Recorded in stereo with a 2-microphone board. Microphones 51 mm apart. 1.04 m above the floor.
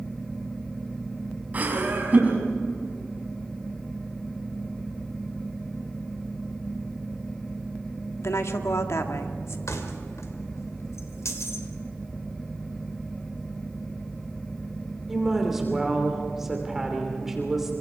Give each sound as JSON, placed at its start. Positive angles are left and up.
{"t": 1.5, "sound": "laughter", "side_deg": -35, "distance_m": 6.5}
{"t": 8.2, "sound": "a woman speaking", "side_deg": 65, "distance_m": 1.7}
{"t": 9.7, "sound": "keys jangling", "side_deg": 70, "distance_m": 2.5}
{"t": 15.1, "sound": "a woman speaking", "side_deg": -5, "distance_m": 3.0}